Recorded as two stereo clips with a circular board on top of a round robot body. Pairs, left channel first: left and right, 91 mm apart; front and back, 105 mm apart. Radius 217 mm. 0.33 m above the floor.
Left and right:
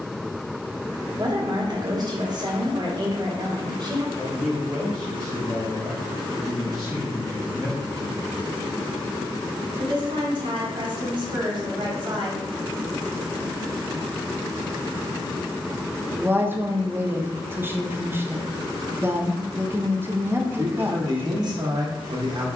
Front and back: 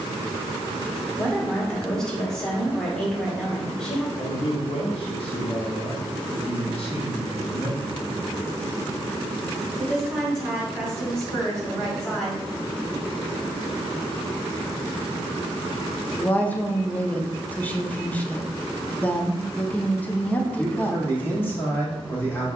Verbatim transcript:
What a Martha goes to you at seven or at eight or at nine? She has to be close. This kind Tad pressed in spur to the right side. Wise woman waited till she finished it. Then, looking into the empty cup. The inside or the outside?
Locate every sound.
1.2 s a woman speaking: 80° right, 1.5 m
4.2 s a man speaking: 10° right, 1.5 m
9.8 s a woman speaking: 85° right, 1.9 m
16.1 s a woman speaking: 60° right, 0.8 m
20.6 s a man speaking: 65° right, 1.4 m